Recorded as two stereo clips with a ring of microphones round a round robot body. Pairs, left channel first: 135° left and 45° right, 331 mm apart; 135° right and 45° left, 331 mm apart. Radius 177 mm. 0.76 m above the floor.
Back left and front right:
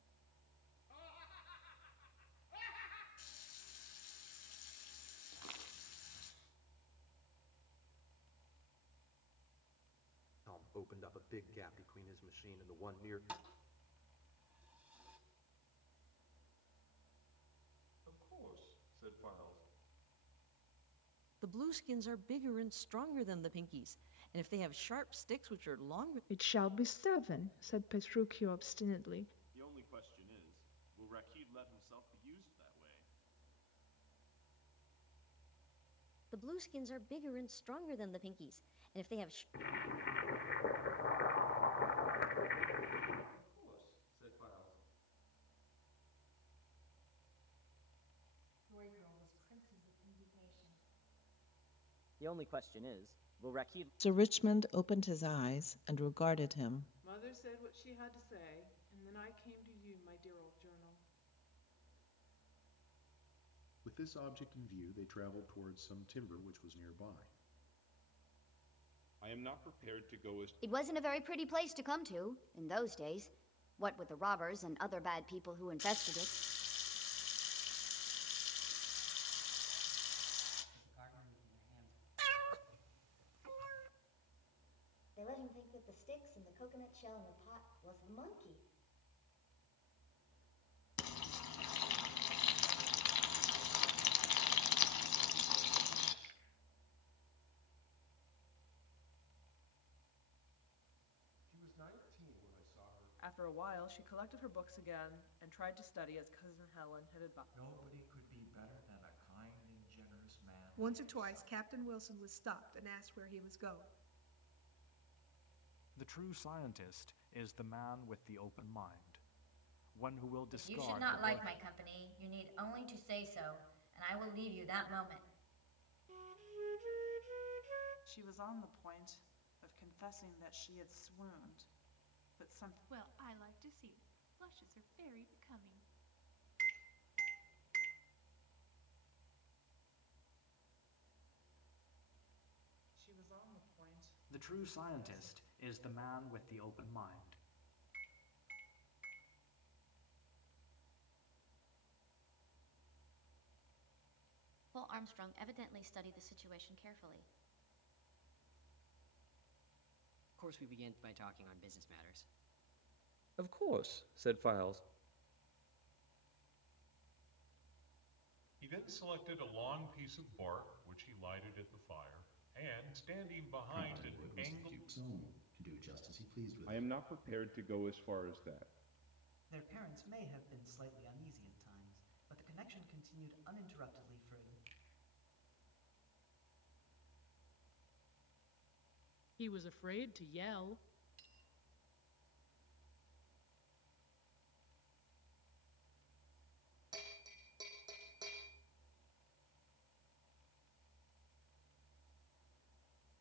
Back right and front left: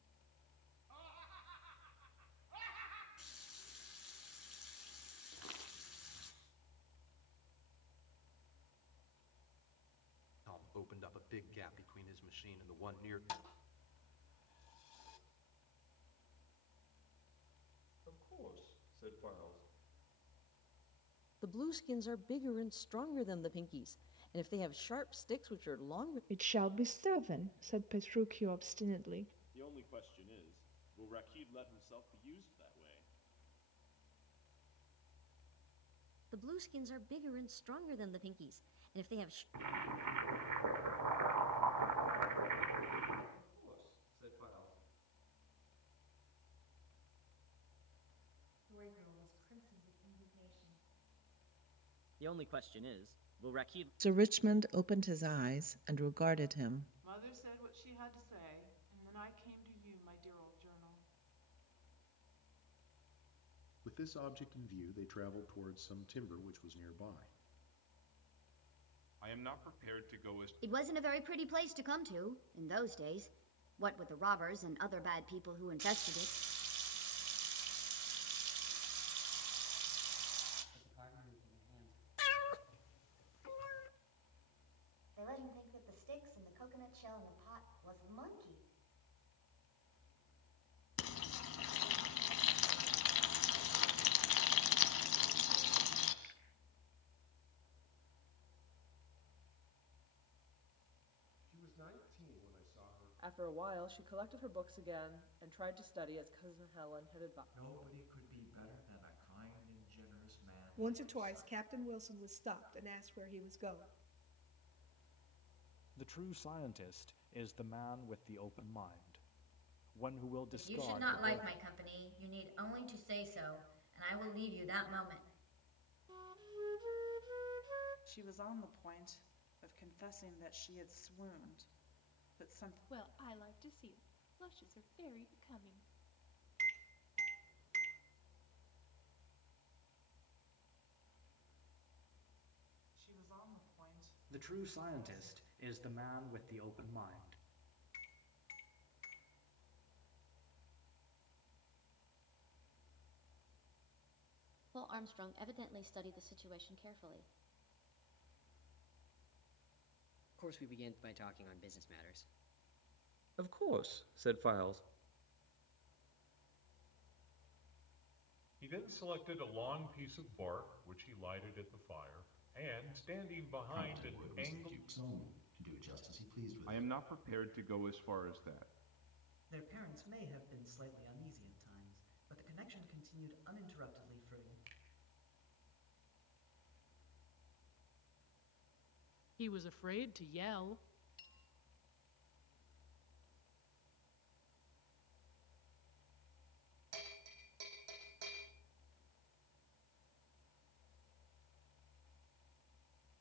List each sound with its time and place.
0.9 s laughter: 75° left, 3 m
3.2 s a running tap: 135° left, 7 m
5.3 s footsteps: 5° right, 9.5 m
10.5 s a man speaking: 145° right, 2 m
13.3 s a thud: 130° right, 3 m
18.1 s a man speaking: 70° right, 4 m
21.4 s a woman speaking: 60° right, 0.6 m
26.3 s a woman speaking: 100° left, 0.7 m
29.5 s a man speaking: 70° right, 2 m
36.3 s a woman speaking: 50° left, 0.7 m
39.5 s boiling: 75° left, 3 m
43.3 s a man speaking: 85° left, 9.5 m
48.7 s a woman speaking: 10° right, 4.5 m
52.2 s a man speaking: 30° left, 0.5 m
54.0 s a woman speaking: 80° left, 0.5 m
57.0 s a woman speaking: 75° left, 2.5 m
63.9 s a man speaking: straight behind, 1.3 m
69.2 s a man speaking: 25° left, 1.5 m
70.6 s a woman speaking: 45° left, 0.9 m
75.8 s a running tap: 85° left, 2.5 m
80.7 s a man speaking: 30° right, 6.5 m
82.2 s a cat meowing: 85° right, 0.6 m
85.2 s a woman speaking: 65° left, 4.5 m
91.0 s frying: 175° left, 1.8 m
96.2 s a finger snap: 15° right, 5.5 m
101.5 s a man speaking: 25° right, 4.5 m
103.2 s a woman speaking: 120° left, 1.6 m
107.5 s a man speaking: straight ahead, 5.5 m
110.8 s a woman speaking: 20° right, 1.4 m
116.0 s a man speaking: 155° left, 0.8 m
120.5 s a woman speaking: 10° right, 4 m
126.1 s a flute: 15° right, 0.9 m
128.1 s a woman speaking: 165° left, 2 m
132.9 s a woman speaking: 60° right, 1.8 m
136.6 s a microwave: 5° right, 0.6 m
143.0 s a woman speaking: 15° left, 4.5 m
144.3 s a man speaking: 100° left, 2.5 m
147.9 s a microwave: 130° right, 1.5 m
154.7 s a woman speaking: 30° right, 1.4 m
160.4 s a man speaking: 75° right, 1.1 m
163.4 s a man speaking: 5° left, 0.7 m
168.6 s a man speaking: 40° right, 3.5 m
173.7 s a man speaking: 15° left, 6 m
176.7 s a man speaking: 20° left, 1.0 m
179.5 s a man speaking: 10° right, 4.5 m
184.7 s a finger snap: 25° left, 4.5 m
189.4 s a woman speaking: 175° right, 0.8 m
191.2 s a bell: 60° right, 6 m
196.9 s a bell: 35° left, 7.5 m